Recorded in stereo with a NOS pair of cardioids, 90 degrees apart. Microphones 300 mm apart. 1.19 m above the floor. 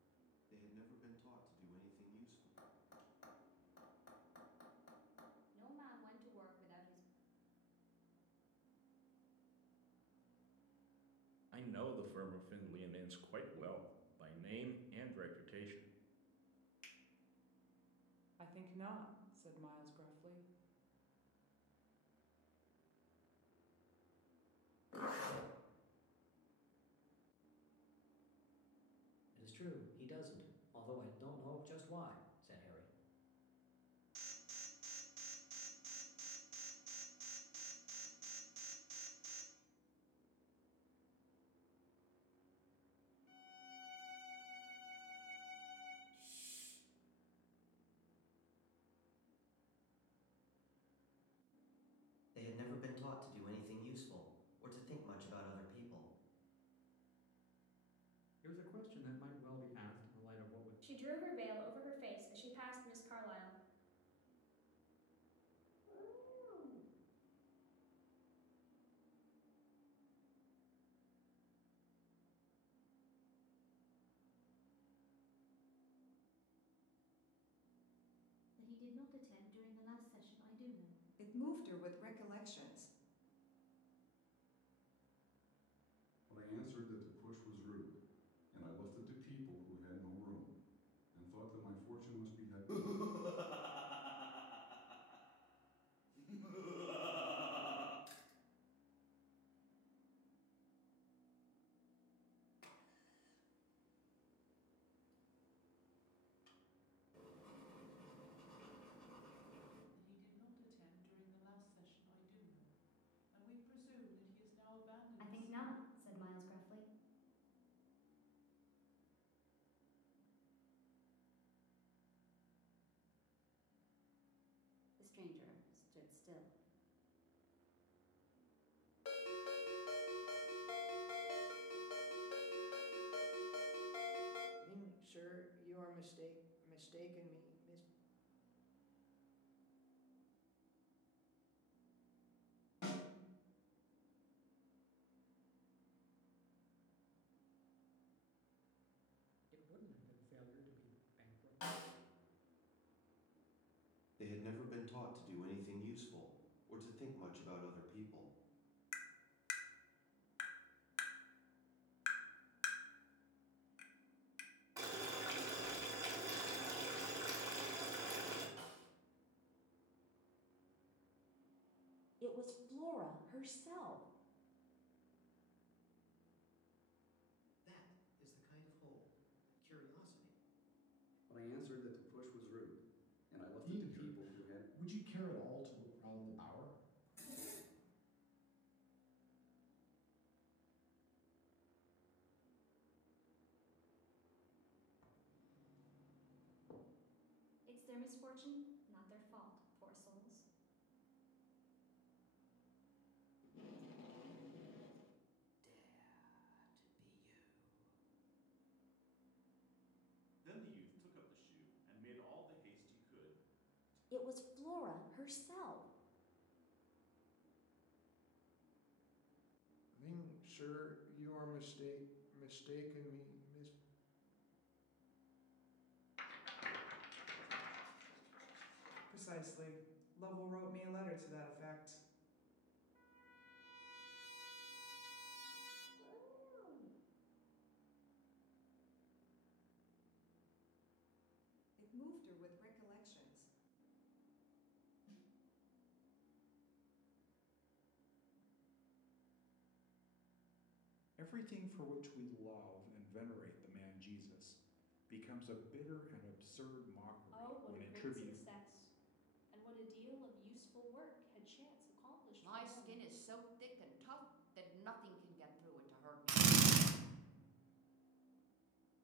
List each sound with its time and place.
0.5 s a man speaking: 50° left, 1.4 m
2.6 s tapping: 55° left, 1.3 m
5.5 s a woman speaking: 25° right, 0.9 m
11.5 s a man speaking: 40° right, 0.6 m
16.8 s a finger snap: 25° left, 0.8 m
18.4 s a woman speaking: 20° right, 0.7 m
24.9 s a zipper: 50° left, 1.4 m
29.4 s a man speaking: 25° left, 0.9 m
34.1 s an alarm: 40° right, 0.7 m
43.3 s a violin: 50° left, 1.4 m
46.1 s a hiss: 5° right, 0.6 m
52.4 s a man speaking: 50° left, 1.3 m
58.4 s a man speaking: 70° left, 0.9 m
60.8 s a woman speaking: 20° right, 1.0 m
65.9 s a cat meowing: 50° left, 1.1 m
78.6 s a woman speaking: 30° left, 0.7 m
81.2 s a woman speaking: 60° left, 0.8 m
86.3 s a man speaking: 65° left, 1.2 m
92.7 s laughter: 10° left, 0.6 m
98.1 s chewing: 55° left, 0.9 m
102.6 s a crack: 30° left, 0.9 m
107.1 s writing: straight ahead, 0.9 m
110.0 s a woman speaking: 65° left, 1.2 m
115.2 s a woman speaking: 50° left, 1.3 m
125.0 s a woman speaking: 10° right, 0.8 m
129.1 s a ringtone: 55° left, 0.8 m
134.6 s a man speaking: straight ahead, 0.8 m
142.8 s a snare drum: 65° left, 1.2 m
149.5 s a man speaking: 40° right, 0.7 m
151.6 s a snare drum: 70° left, 1.1 m
154.2 s a man speaking: 20° left, 0.7 m
158.9 s tapping: 65° left, 0.5 m
164.8 s boiling: 10° right, 0.8 m
168.6 s a snare drum: 20° right, 0.8 m
172.2 s a woman speaking: 5° right, 0.5 m
177.6 s a man speaking: 55° left, 1.2 m
181.3 s a man speaking: 40° left, 0.9 m
183.6 s a man speaking: 50° left, 1.3 m
187.1 s a zipper: 10° left, 0.6 m
195.0 s writing: 55° left, 1.0 m
197.7 s a woman speaking: 10° right, 0.9 m
203.4 s tape being pulled: 40° left, 0.5 m
205.6 s whispering: 30° right, 0.9 m
210.4 s a man speaking: 35° right, 0.8 m
214.1 s a woman speaking: 10° left, 0.6 m
219.9 s a man speaking: 60° left, 0.6 m
226.2 s a rattle: 35° left, 0.6 m
229.1 s a woman speaking: 35° left, 1.0 m
232.9 s a trumpet: 20° right, 0.8 m
236.0 s a cat meowing: 25° right, 1.1 m
241.8 s a woman speaking: 50° left, 0.8 m
245.1 s a snare drum: 50° left, 1.3 m
251.2 s a man speaking: 25° left, 0.6 m
257.3 s a woman speaking: 20° left, 0.7 m
262.4 s a woman speaking: 45° right, 0.7 m
266.3 s a drill: 70° right, 0.5 m